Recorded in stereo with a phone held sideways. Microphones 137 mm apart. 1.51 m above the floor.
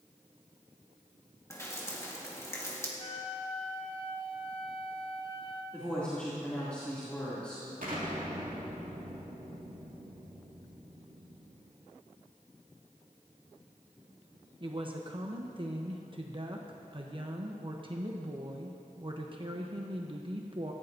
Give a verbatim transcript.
The voice which had pronounced these words. It was a common thing to duck a young or timid boy, or to carry him into deep water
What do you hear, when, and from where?
1.5 s dripping: 20° left (ahead or behind), 1.7 m
3.0 s a flute: 35° left (ahead or behind), 0.9 m
5.7 s a woman speaking: 10° left (ahead or behind), 3 m
7.8 s an explosion: 85° right, 2.5 m
14.6 s a woman speaking: 40° right (ahead or behind), 1.0 m